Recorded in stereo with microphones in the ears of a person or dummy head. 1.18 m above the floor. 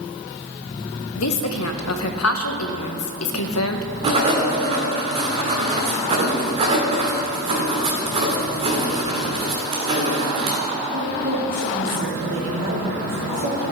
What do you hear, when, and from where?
1.2 s a woman speaking: 75° left (ahead or behind), 0.8 m
4.0 s writing: 35° right (ahead or behind), 1.5 m
10.9 s a woman speaking: 50° right (ahead or behind), 2.5 m